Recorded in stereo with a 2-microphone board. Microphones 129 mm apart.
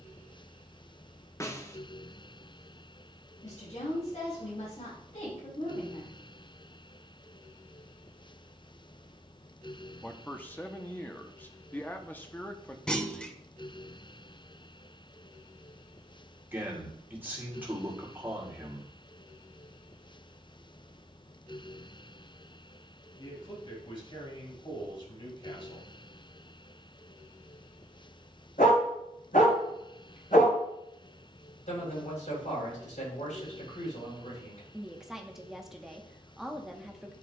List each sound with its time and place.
1.4 s a snare drum: 20° left (ahead or behind), 0.7 m
3.4 s a woman speaking: 65° left (ahead or behind), 4 m
10.0 s a man speaking: 15° left (ahead or behind), 0.6 m
12.9 s a clunk: 5° left (ahead or behind), 0.6 m
16.5 s a man speaking: 15° right (ahead or behind), 2 m
23.2 s a man speaking: 45° left (ahead or behind), 4 m
28.6 s a dog barking: 75° left (ahead or behind), 3 m
31.7 s a man speaking: 70° left (ahead or behind), 3 m
34.7 s a woman speaking: centre (ahead or behind), 0.8 m